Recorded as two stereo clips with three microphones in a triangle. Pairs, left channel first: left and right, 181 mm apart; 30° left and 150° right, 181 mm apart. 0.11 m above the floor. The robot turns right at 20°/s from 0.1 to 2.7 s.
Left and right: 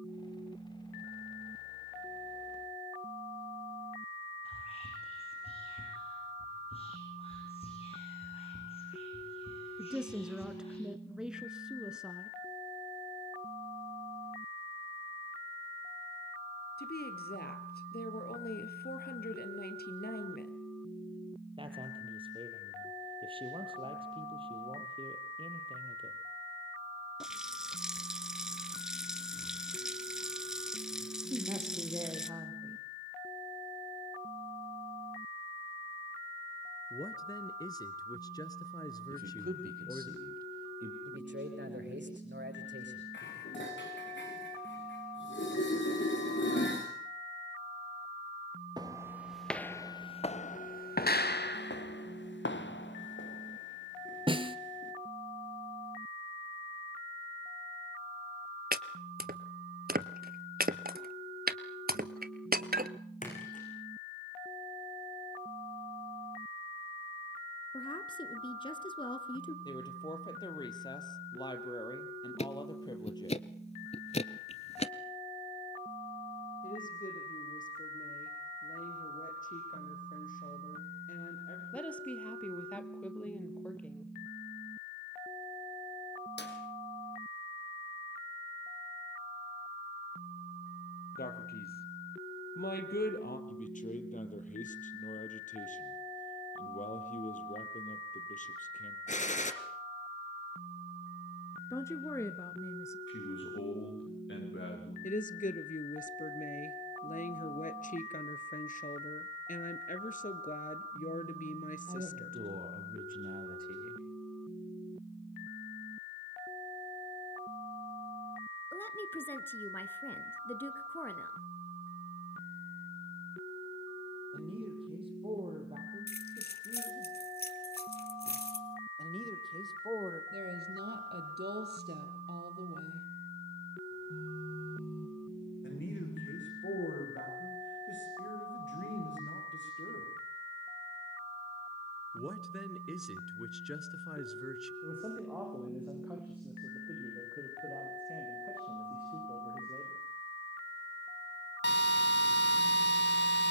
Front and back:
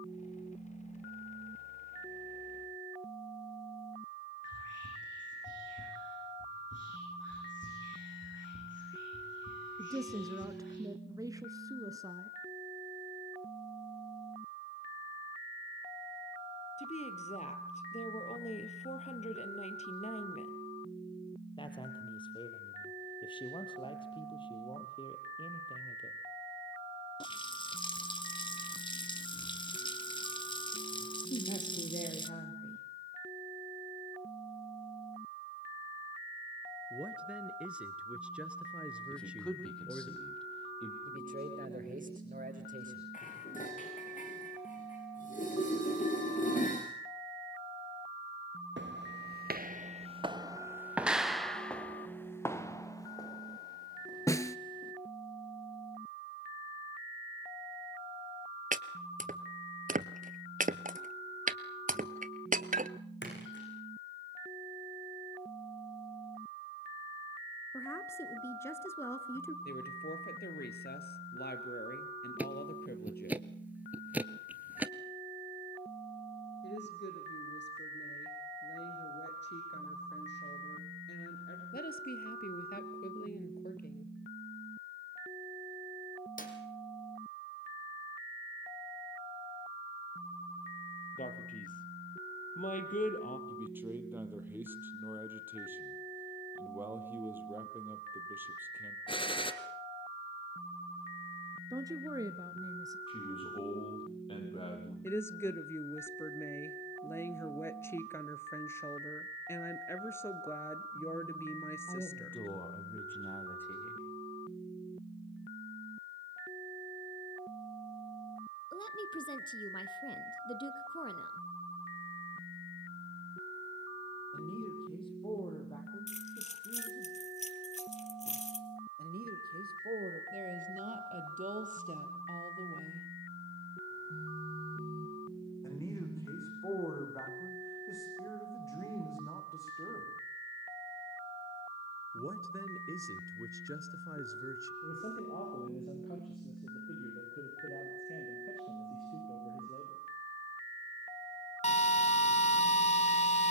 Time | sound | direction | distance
4.5 | whispering | 30° left | 8 m
9.8 | a woman speaking | 165° right | 1.3 m
16.8 | a woman speaking | 75° left | 3 m
21.6 | a man speaking | 30° right | 2.5 m
27.2 | a running tap | 5° right | 1.1 m
31.3 | a woman speaking | 15° right | 5 m
36.9 | a man speaking | 135° left | 1.1 m
39.1 | a man speaking | 55° right | 5 m
41.0 | a man speaking | 105° right | 8 m
43.1 | dishes clattering | 75° left | 6 m
48.8 | footsteps | 160° right | 1.4 m
54.3 | a snare drum | 40° right | 1.1 m
58.7 | chopping | 115° right | 0.9 m
63.2 | a splash | 45° left | 9 m
67.7 | a woman speaking | 90° left | 1.4 m
69.7 | a woman speaking | 25° left | 2.5 m
72.4 | ticking | 135° left | 1.0 m
76.6 | a woman speaking | 45° left | 5 m
81.7 | a woman speaking | 10° left | 2.5 m
86.4 | a clap | 70° left | 3.5 m
91.2 | a man speaking | 70° left | 3.5 m
93.5 | a man speaking | 130° left | 3.5 m
99.1 | a gunshot | 75° left | 2 m
101.7 | a woman speaking | 155° left | 1.3 m
103.1 | a man speaking | 90° left | 8.5 m
105.0 | a woman speaking | 100° left | 1.6 m
111.9 | a woman speaking | 50° right | 7 m
118.7 | a woman speaking | 25° left | 1.3 m
124.3 | a man speaking | 30° right | 4.5 m
126.1 | keys jangling | 75° left | 1.8 m
129.0 | a man speaking | straight behind | 4 m
130.3 | a woman speaking | 110° right | 4 m
133.9 | a phone buzzing | 140° left | 4.5 m
135.6 | a man speaking | 105° left | 9.5 m
142.1 | a man speaking | 170° right | 1.2 m
144.8 | a man speaking | 10° right | 7 m
151.6 | a drill | 80° left | 1.7 m